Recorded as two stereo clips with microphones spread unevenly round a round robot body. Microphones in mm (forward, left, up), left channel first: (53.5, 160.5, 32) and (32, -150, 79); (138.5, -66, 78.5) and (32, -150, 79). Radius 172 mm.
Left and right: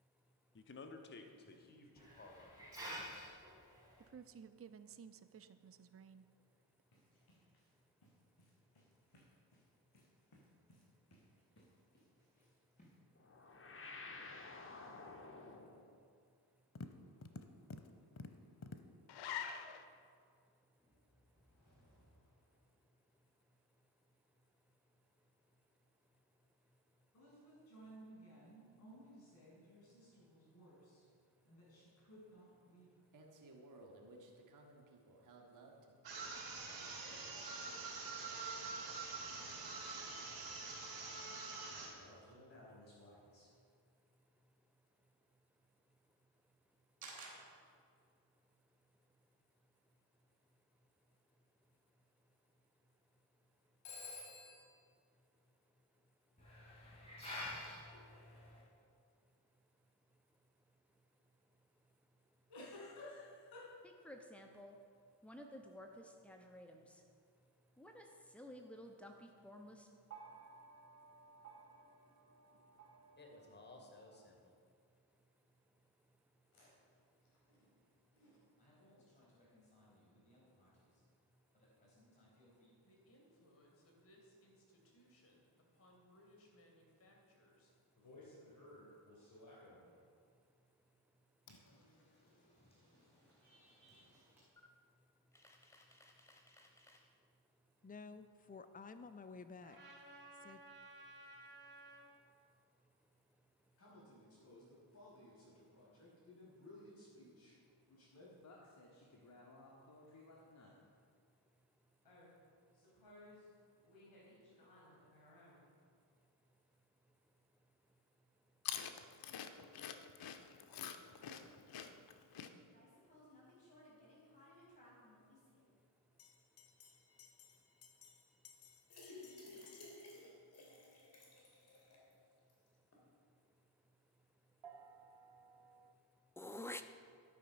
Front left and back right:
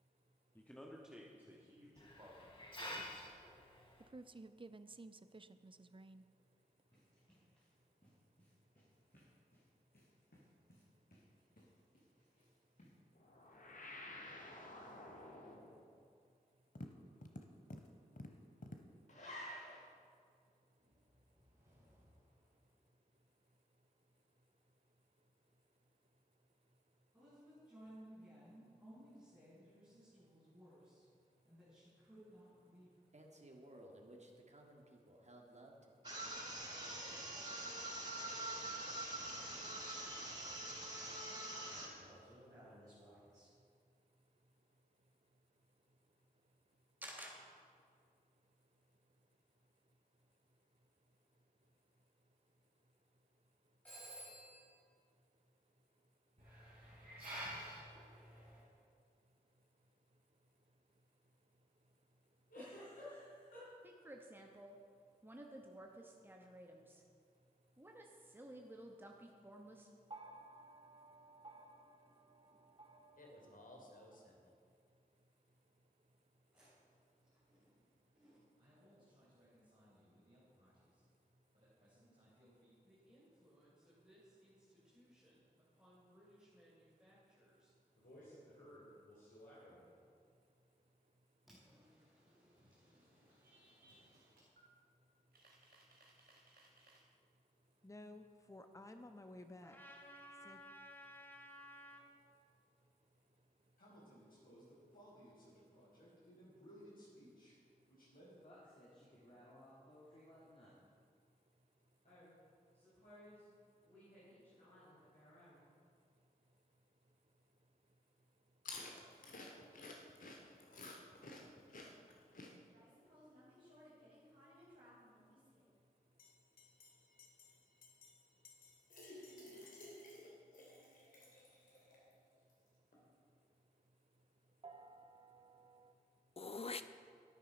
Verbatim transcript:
You can undertake to heal your father. The proofs you have given seem sufficient, Missus Rain. Fancy a world in which the common people held love to King Palace rights. For example, one of the dwarfest ageratums. What a silly little dumpy formless... It was all so simple. I have always tried to reconcile you with the other parties, but at present I feel weak. The influence of this institution upon British manufacturers. The voice of the herd will still echo. No, for I'm on my way back. Said Hamilton exposed the folly of such a project in a brilliant speech, which led Buck said she could grab all glory but none. Oh, suppose we had each an island of our own.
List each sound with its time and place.
0.6 s a man speaking: 110° left, 0.7 m; by 3.0 s 150° left, 3 m
2.0 s a hiss: 15° right, 2.5 m
4.0 s a woman speaking: 120° right, 0.6 m
6.9 s running footsteps: 115° left, 5 m; by 13.0 s 15° left, 5 m
13.2 s a whoosh: 45° left, 1.5 m
16.8 s tapping: 35° left, 0.7 m
19.1 s a zipper: 95° left, 0.8 m
20.8 s a whoosh: 175° left, 4.5 m
27.1 s a woman speaking: 135° left, 5.5 m
33.1 s a man speaking: 120° right, 1.8 m
36.0 s a scream: 100° right, 3 m
42.0 s a man speaking: 145° left, 4 m
47.0 s a camera shutter: 65° right, 3 m
53.9 s a phone ringing: 125° left, 3 m
56.4 s a hiss: 160° left, 3.5 m
62.5 s a giggle: 85° left, 3.5 m
63.8 s a woman speaking: 155° left, 0.8 m
70.1 s a bell: 115° right, 1.5 m
73.2 s a man speaking: 30° left, 2.5 m
76.5 s chewing: 135° left, 4.5 m
78.6 s a man speaking: 155° left, 4 m
82.8 s a woman speaking: 130° left, 2.5 m
88.0 s a man speaking: 60° left, 3 m
91.5 s footsteps: 130° left, 1.8 m; by 94.5 s 175° right, 3.5 m
94.6 s a camera shutter: 170° left, 0.6 m
97.8 s a woman speaking: 85° left, 0.6 m
99.6 s a trumpet: 35° right, 3 m
103.8 s a man speaking: 45° left, 5.5 m
108.4 s a man speaking: 90° left, 1.6 m
112.0 s a woman speaking: 95° left, 4.5 m
118.7 s chewing: 75° left, 0.9 m
122.7 s a woman speaking: 155° left, 4 m
126.2 s a bell: 40° left, 1.2 m
128.9 s a splash: 50° left, 3 m
134.6 s a bell: 85° right, 0.8 m
136.4 s throat clearing: 15° left, 0.5 m